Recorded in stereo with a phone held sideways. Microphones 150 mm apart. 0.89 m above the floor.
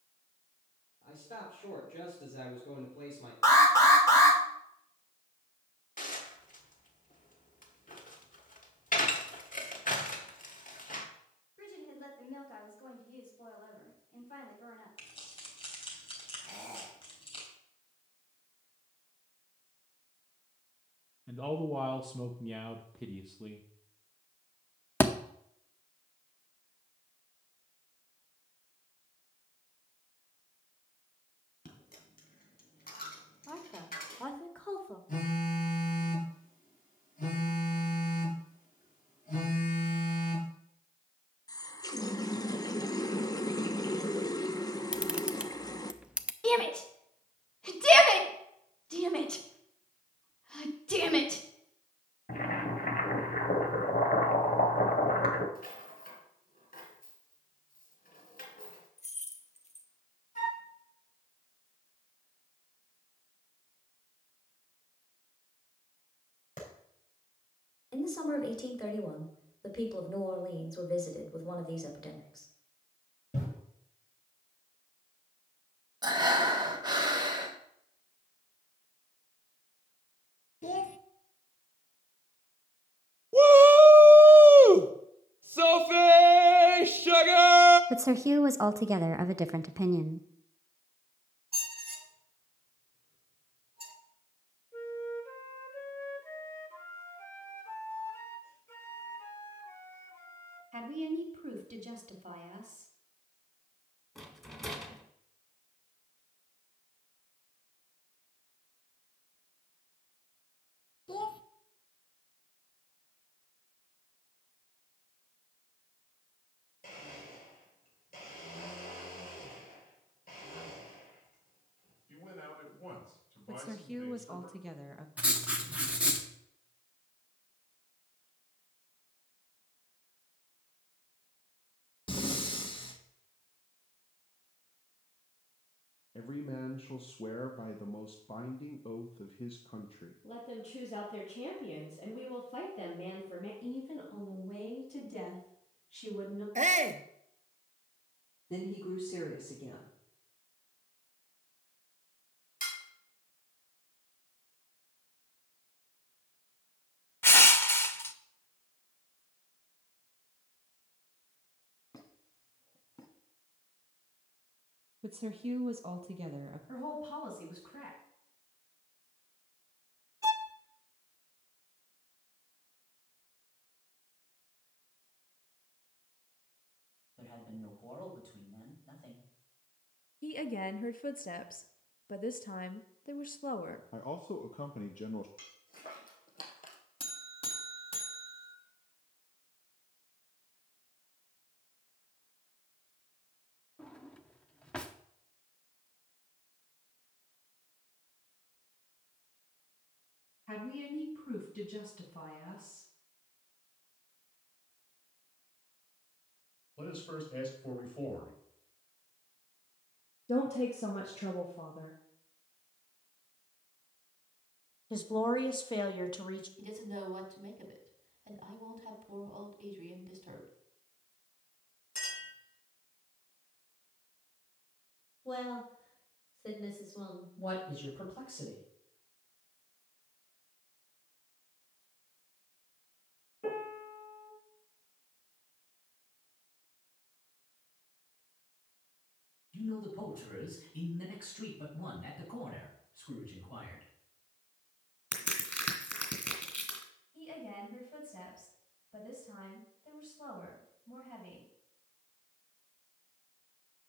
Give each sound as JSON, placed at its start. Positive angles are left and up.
{"t": 1.0, "sound": "a man speaking", "side_deg": 75, "distance_m": 3.0}
{"t": 3.4, "sound": "an alarm", "side_deg": 20, "distance_m": 3.0}
{"t": 6.0, "sound": "dishes clattering", "side_deg": 65, "distance_m": 1.5}
{"t": 11.6, "sound": "a woman speaking", "side_deg": 65, "distance_m": 5.5}
{"t": 15.0, "sound": "keys jangling", "side_deg": 35, "distance_m": 3.0}
{"t": 16.4, "sound": "a squeak", "side_deg": 65, "distance_m": 6.5}
{"t": 21.3, "sound": "a man speaking", "side_deg": 0, "distance_m": 0.8}
{"t": 25.0, "sound": "a thud", "side_deg": 15, "distance_m": 0.7}
{"t": 31.6, "sound": "a dropped coin", "side_deg": 80, "distance_m": 2.5}
{"t": 33.5, "sound": "a woman speaking", "side_deg": 10, "distance_m": 1.5}
{"t": 35.1, "sound": "a phone buzzing", "side_deg": 65, "distance_m": 5.0}
{"t": 41.5, "sound": "a running tap", "side_deg": 25, "distance_m": 0.6}
{"t": 44.9, "sound": "a camera shutter", "side_deg": -10, "distance_m": 0.5}
{"t": 46.4, "sound": "a shout", "side_deg": 5, "distance_m": 1.4}
{"t": 52.3, "sound": "boiling", "side_deg": 80, "distance_m": 1.7}
{"t": 55.5, "sound": "a rattle", "side_deg": 75, "distance_m": 2.5}
{"t": 59.0, "sound": "keys jangling", "side_deg": 50, "distance_m": 1.1}
{"t": 60.4, "sound": "a flute", "side_deg": 60, "distance_m": 5.5}
{"t": 66.6, "sound": "a clap", "side_deg": 60, "distance_m": 3.0}
{"t": 67.9, "sound": "a woman speaking", "side_deg": 30, "distance_m": 3.0}
{"t": 73.3, "sound": "breathing", "side_deg": 55, "distance_m": 6.0}
{"t": 76.0, "sound": "breathing", "side_deg": -30, "distance_m": 1.1}
{"t": 80.6, "sound": "a child speaking", "side_deg": 55, "distance_m": 0.5}
{"t": 83.3, "sound": "a shout", "side_deg": -15, "distance_m": 0.6}
{"t": 87.9, "sound": "a woman speaking", "side_deg": -20, "distance_m": 0.6}
{"t": 91.5, "sound": "a squeak", "side_deg": -45, "distance_m": 2.0}
{"t": 94.7, "sound": "a flute", "side_deg": 15, "distance_m": 1.3}
{"t": 100.7, "sound": "a woman speaking", "side_deg": -55, "distance_m": 2.5}
{"t": 104.2, "sound": "a rattle", "side_deg": 0, "distance_m": 1.4}
{"t": 111.1, "sound": "a child speaking", "side_deg": 35, "distance_m": 0.5}
{"t": 116.8, "sound": "a blender", "side_deg": 75, "distance_m": 4.5}
{"t": 122.1, "sound": "a man speaking", "side_deg": 60, "distance_m": 5.0}
{"t": 123.5, "sound": "a woman speaking", "side_deg": 0, "distance_m": 1.1}
{"t": 125.2, "sound": "writing", "side_deg": -10, "distance_m": 1.5}
{"t": 132.1, "sound": "breathing", "side_deg": 35, "distance_m": 1.1}
{"t": 136.2, "sound": "a man speaking", "side_deg": 40, "distance_m": 0.8}
{"t": 140.2, "sound": "a woman speaking", "side_deg": 45, "distance_m": 2.5}
{"t": 143.6, "sound": "a woman speaking", "side_deg": 50, "distance_m": 5.5}
{"t": 146.6, "sound": "a shout", "side_deg": -55, "distance_m": 0.7}
{"t": 148.5, "sound": "a woman speaking", "side_deg": 30, "distance_m": 2.5}
{"t": 152.6, "sound": "dishes clattering", "side_deg": 70, "distance_m": 3.5}
{"t": 157.2, "sound": "crushing", "side_deg": 15, "distance_m": 0.6}
{"t": 161.9, "sound": "a squeak", "side_deg": 25, "distance_m": 1.8}
{"t": 165.0, "sound": "a woman speaking", "side_deg": -40, "distance_m": 0.9}
{"t": 166.7, "sound": "a woman speaking", "side_deg": 65, "distance_m": 6.5}
{"t": 170.2, "sound": "a violin", "side_deg": -20, "distance_m": 0.6}
{"t": 177.2, "sound": "a man speaking", "side_deg": 35, "distance_m": 5.5}
{"t": 180.2, "sound": "a woman speaking", "side_deg": 70, "distance_m": 0.8}
{"t": 183.9, "sound": "a man speaking", "side_deg": 60, "distance_m": 0.6}
{"t": 185.4, "sound": "footsteps", "side_deg": 75, "distance_m": 3.0}
{"t": 187.0, "sound": "a buzzer", "side_deg": 40, "distance_m": 1.6}
{"t": 193.8, "sound": "a drawer", "side_deg": 5, "distance_m": 0.7}
{"t": 200.5, "sound": "a woman speaking", "side_deg": 65, "distance_m": 6.0}
{"t": 206.8, "sound": "a man speaking", "side_deg": 35, "distance_m": 4.5}
{"t": 210.3, "sound": "a woman speaking", "side_deg": 45, "distance_m": 1.3}
{"t": 214.9, "sound": "a woman speaking", "side_deg": 35, "distance_m": 1.2}
{"t": 216.6, "sound": "a woman speaking", "side_deg": -55, "distance_m": 2.5}
{"t": 221.9, "sound": "a clink", "side_deg": 65, "distance_m": 5.5}
{"t": 225.2, "sound": "a woman speaking", "side_deg": 25, "distance_m": 3.0}
{"t": 227.4, "sound": "a man speaking", "side_deg": 40, "distance_m": 5.0}
{"t": 233.4, "sound": "a piano", "side_deg": 60, "distance_m": 3.0}
{"t": 239.5, "sound": "a man speaking", "side_deg": 70, "distance_m": 5.0}
{"t": 245.1, "sound": "a crack", "side_deg": 10, "distance_m": 2.0}
{"t": 247.1, "sound": "a woman speaking", "side_deg": 65, "distance_m": 6.5}